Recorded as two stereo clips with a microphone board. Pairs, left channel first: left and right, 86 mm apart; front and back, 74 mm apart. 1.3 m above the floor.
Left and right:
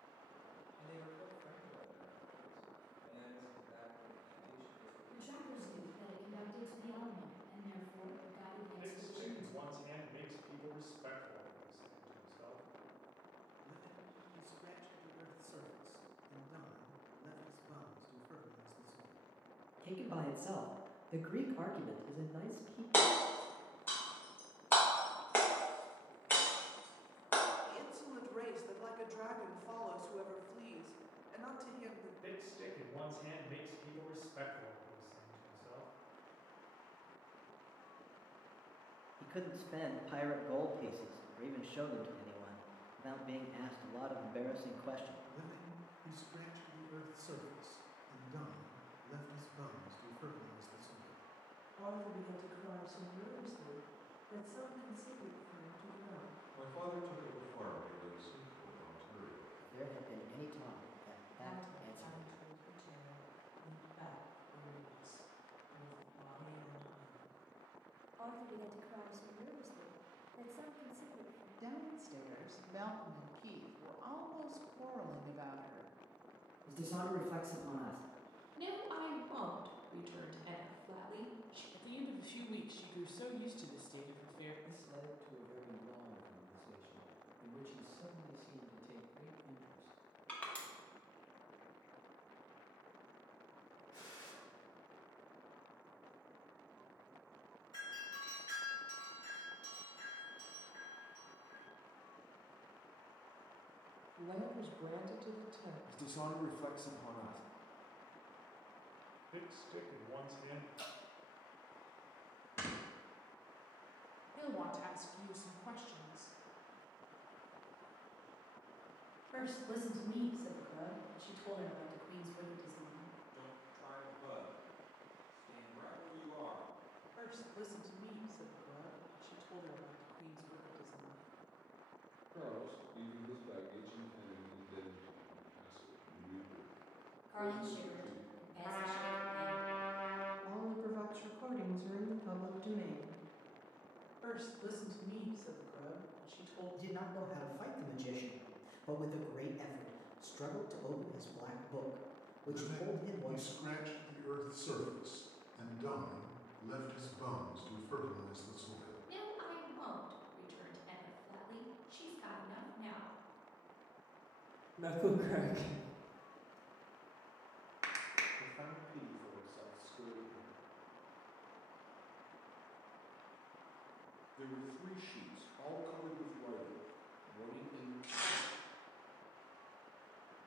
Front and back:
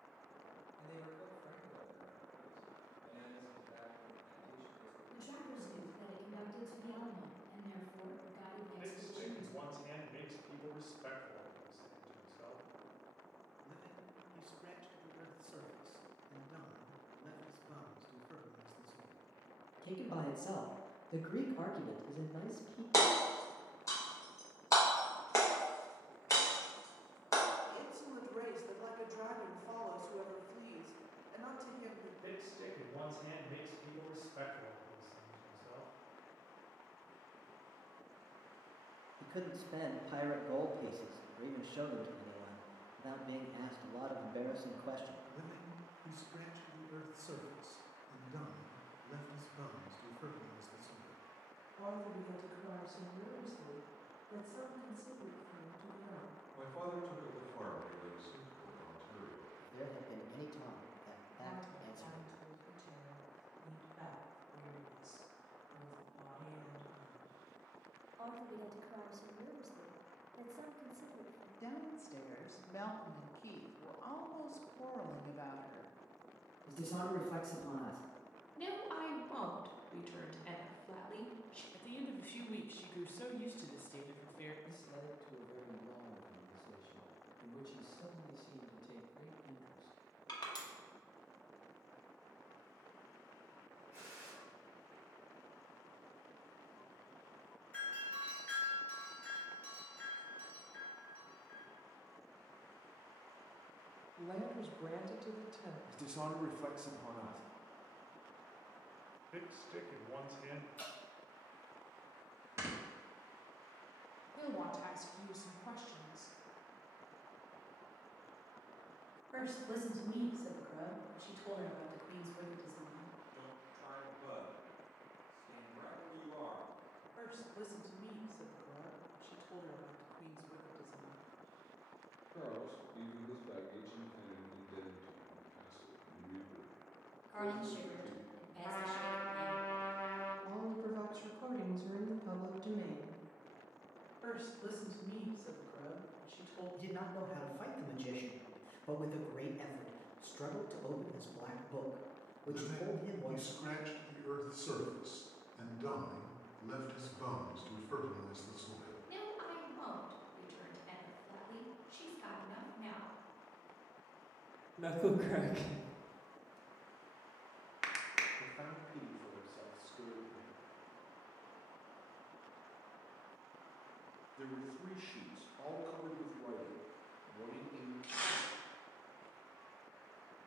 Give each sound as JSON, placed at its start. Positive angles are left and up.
{"t": 0.8, "sound": "a man speaking", "azimuth_deg": 15, "distance_m": 1.5}
{"t": 5.1, "sound": "a woman speaking", "azimuth_deg": 25, "distance_m": 1.6}
{"t": 8.8, "sound": "a man speaking", "azimuth_deg": -75, "distance_m": 0.9}
{"t": 13.6, "sound": "a man speaking", "azimuth_deg": -115, "distance_m": 0.6}
{"t": 19.8, "sound": "a man speaking", "azimuth_deg": -20, "distance_m": 0.6}
{"t": 22.9, "sound": "hammering", "azimuth_deg": 30, "distance_m": 0.9}
{"t": 27.7, "sound": "a woman speaking", "azimuth_deg": -175, "distance_m": 0.7}
{"t": 32.2, "sound": "a man speaking", "azimuth_deg": 170, "distance_m": 1.3}
{"t": 39.2, "sound": "a man speaking", "azimuth_deg": -165, "distance_m": 0.5}
{"t": 45.3, "sound": "a man speaking", "azimuth_deg": -135, "distance_m": 0.6}
{"t": 51.8, "sound": "a woman speaking", "azimuth_deg": 175, "distance_m": 1.9}
{"t": 56.5, "sound": "a man speaking", "azimuth_deg": 75, "distance_m": 1.3}
{"t": 59.6, "sound": "a man speaking", "azimuth_deg": 20, "distance_m": 0.6}
{"t": 61.4, "sound": "a woman speaking", "azimuth_deg": 100, "distance_m": 1.1}
{"t": 68.2, "sound": "a woman speaking", "azimuth_deg": -145, "distance_m": 0.5}
{"t": 71.6, "sound": "a woman speaking", "azimuth_deg": -45, "distance_m": 0.5}
{"t": 75.1, "sound": "a whoosh", "azimuth_deg": -100, "distance_m": 0.8}
{"t": 76.7, "sound": "a man speaking", "azimuth_deg": -25, "distance_m": 0.9}
{"t": 78.6, "sound": "a woman speaking", "azimuth_deg": -75, "distance_m": 1.0}
{"t": 81.7, "sound": "a woman speaking", "azimuth_deg": 60, "distance_m": 0.6}
{"t": 84.6, "sound": "a man speaking", "azimuth_deg": -25, "distance_m": 1.0}
{"t": 90.3, "sound": "crushing", "azimuth_deg": 15, "distance_m": 0.7}
{"t": 93.9, "sound": "a gunshot", "azimuth_deg": 110, "distance_m": 1.9}
{"t": 97.7, "sound": "a doorbell", "azimuth_deg": 65, "distance_m": 1.2}
{"t": 104.2, "sound": "a woman speaking", "azimuth_deg": -100, "distance_m": 0.6}
{"t": 105.9, "sound": "a man speaking", "azimuth_deg": 100, "distance_m": 0.6}
{"t": 109.3, "sound": "a man speaking", "azimuth_deg": -110, "distance_m": 0.7}
{"t": 110.8, "sound": "dripping", "azimuth_deg": 65, "distance_m": 1.0}
{"t": 112.6, "sound": "snoring", "azimuth_deg": 140, "distance_m": 0.9}
{"t": 114.4, "sound": "a woman speaking", "azimuth_deg": 30, "distance_m": 0.7}
{"t": 119.3, "sound": "a woman speaking", "azimuth_deg": 125, "distance_m": 1.4}
{"t": 123.2, "sound": "a man speaking", "azimuth_deg": 130, "distance_m": 1.6}
{"t": 127.2, "sound": "a woman speaking", "azimuth_deg": 50, "distance_m": 0.8}
{"t": 132.3, "sound": "a man speaking", "azimuth_deg": -50, "distance_m": 0.9}
{"t": 137.3, "sound": "a woman speaking", "azimuth_deg": 85, "distance_m": 1.6}
{"t": 138.6, "sound": "a trumpet", "azimuth_deg": 35, "distance_m": 0.5}
{"t": 140.4, "sound": "a woman speaking", "azimuth_deg": -155, "distance_m": 0.9}
{"t": 144.2, "sound": "a woman speaking", "azimuth_deg": 65, "distance_m": 1.8}
{"t": 146.8, "sound": "a man speaking", "azimuth_deg": 55, "distance_m": 0.7}
{"t": 152.5, "sound": "a man speaking", "azimuth_deg": 80, "distance_m": 1.4}
{"t": 159.1, "sound": "a woman speaking", "azimuth_deg": 50, "distance_m": 1.5}
{"t": 164.8, "sound": "a crack", "azimuth_deg": -95, "distance_m": 0.6}
{"t": 168.3, "sound": "a man speaking", "azimuth_deg": -75, "distance_m": 0.6}
{"t": 174.4, "sound": "a man speaking", "azimuth_deg": 100, "distance_m": 0.7}
{"t": 178.0, "sound": "tearing paper", "azimuth_deg": 45, "distance_m": 0.5}